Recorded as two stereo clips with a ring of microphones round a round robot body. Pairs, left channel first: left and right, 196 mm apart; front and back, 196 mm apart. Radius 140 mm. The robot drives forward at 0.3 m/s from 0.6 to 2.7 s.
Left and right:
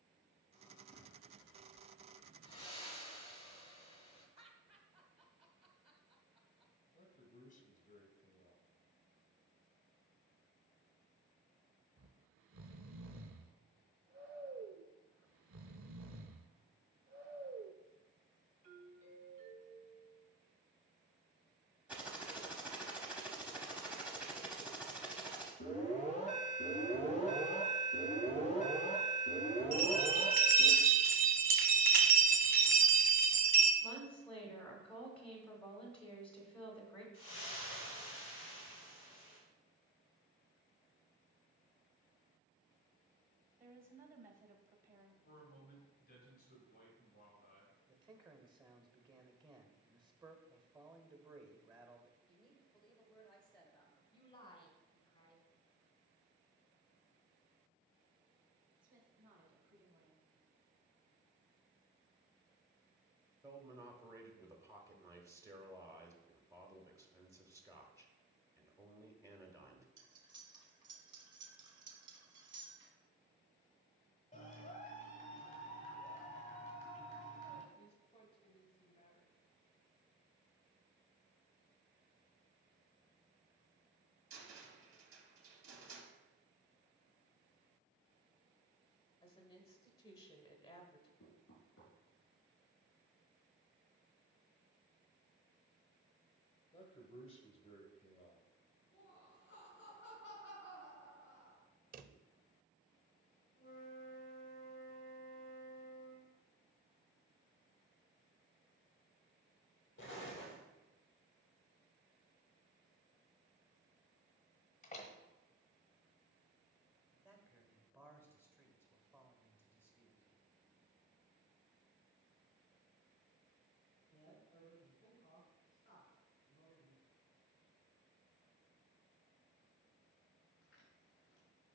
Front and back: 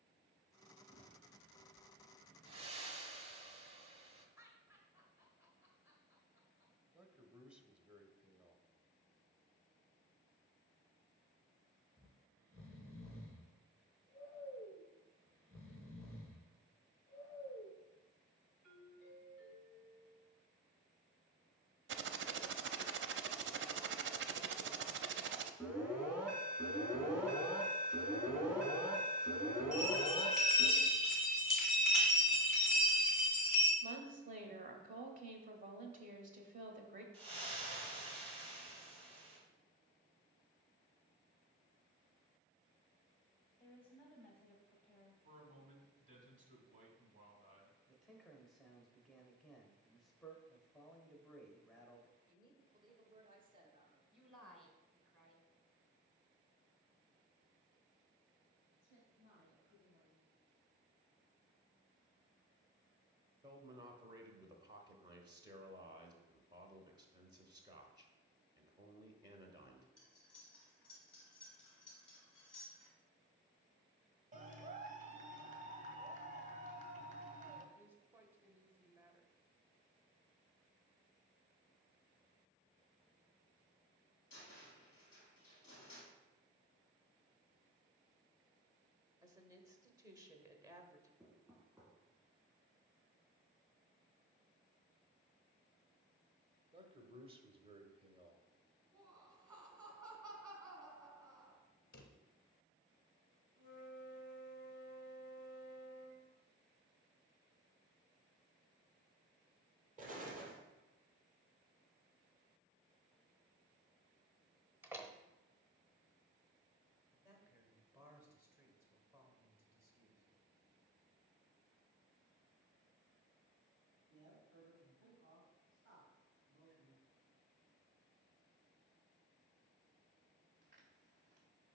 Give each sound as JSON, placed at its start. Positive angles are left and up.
{"t": 0.9, "sound": "a bird", "azimuth_deg": -90, "distance_m": 2.5}
{"t": 2.5, "sound": "breathing", "azimuth_deg": 145, "distance_m": 1.0}
{"t": 4.4, "sound": "laughter", "azimuth_deg": -110, "distance_m": 1.5}
{"t": 6.9, "sound": "a man speaking", "azimuth_deg": 100, "distance_m": 1.1}
{"t": 12.0, "sound": "snoring", "azimuth_deg": -80, "distance_m": 0.7}
{"t": 18.6, "sound": "a doorbell", "azimuth_deg": -85, "distance_m": 2.5}
{"t": 21.9, "sound": "typing on a keyboard", "azimuth_deg": -175, "distance_m": 0.5}
{"t": 25.6, "sound": "an alarm", "azimuth_deg": 100, "distance_m": 1.8}
{"t": 29.7, "sound": "a bell", "azimuth_deg": -90, "distance_m": 1.3}
{"t": 33.8, "sound": "a woman speaking", "azimuth_deg": 170, "distance_m": 1.2}
{"t": 37.1, "sound": "a splash", "azimuth_deg": 125, "distance_m": 4.0}
{"t": 43.6, "sound": "a woman speaking", "azimuth_deg": -80, "distance_m": 1.6}
{"t": 45.2, "sound": "a man speaking", "azimuth_deg": 140, "distance_m": 2.5}
{"t": 47.9, "sound": "a man speaking", "azimuth_deg": -90, "distance_m": 0.9}
{"t": 52.3, "sound": "a woman speaking", "azimuth_deg": 175, "distance_m": 1.3}
{"t": 54.1, "sound": "a woman speaking", "azimuth_deg": 90, "distance_m": 1.3}
{"t": 58.8, "sound": "a woman speaking", "azimuth_deg": -105, "distance_m": 1.7}
{"t": 63.4, "sound": "a man speaking", "azimuth_deg": -140, "distance_m": 1.0}
{"t": 70.0, "sound": "cutlery clinking", "azimuth_deg": -85, "distance_m": 1.8}
{"t": 74.3, "sound": "a clap", "azimuth_deg": 145, "distance_m": 1.4}
{"t": 77.7, "sound": "a woman speaking", "azimuth_deg": 110, "distance_m": 1.2}
{"t": 84.3, "sound": "a cupboard door", "azimuth_deg": -80, "distance_m": 2.5}
{"t": 89.2, "sound": "a woman speaking", "azimuth_deg": 135, "distance_m": 1.0}
{"t": 91.2, "sound": "knocking", "azimuth_deg": 105, "distance_m": 3.0}
{"t": 96.7, "sound": "a man speaking", "azimuth_deg": 140, "distance_m": 1.2}
{"t": 98.9, "sound": "laughter", "azimuth_deg": 110, "distance_m": 3.0}
{"t": 101.9, "sound": "a drawer", "azimuth_deg": -45, "distance_m": 0.5}
{"t": 103.6, "sound": "a flute", "azimuth_deg": 155, "distance_m": 1.8}
{"t": 110.0, "sound": "an explosion", "azimuth_deg": 135, "distance_m": 2.5}
{"t": 114.8, "sound": "a door slam", "azimuth_deg": 110, "distance_m": 1.0}
{"t": 117.1, "sound": "a man speaking", "azimuth_deg": -140, "distance_m": 1.3}
{"t": 124.1, "sound": "a man speaking", "azimuth_deg": 145, "distance_m": 2.5}
{"t": 130.6, "sound": "footsteps", "azimuth_deg": 135, "distance_m": 3.5}